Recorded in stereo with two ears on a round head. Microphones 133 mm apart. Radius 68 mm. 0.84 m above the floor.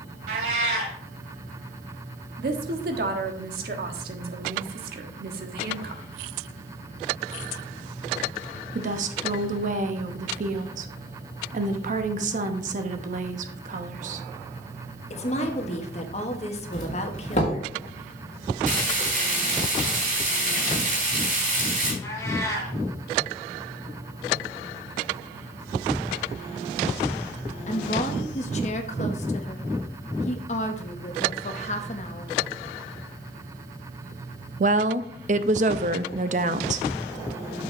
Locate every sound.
0.3 s a cat meowing: 70° right (ahead or behind), 3 m
2.4 s a woman speaking: 65° right (ahead or behind), 1.4 m
8.8 s a woman speaking: 55° right (ahead or behind), 1.0 m
15.1 s a woman speaking: 45° left (ahead or behind), 1.3 m
16.7 s a doorbell: 50° left (ahead or behind), 2.5 m
18.7 s frying: 55° right (ahead or behind), 4.5 m
22.0 s a cat meowing: 20° left (ahead or behind), 2.5 m
27.7 s a woman speaking: 45° left (ahead or behind), 1.0 m
34.6 s a woman speaking: 50° right (ahead or behind), 0.5 m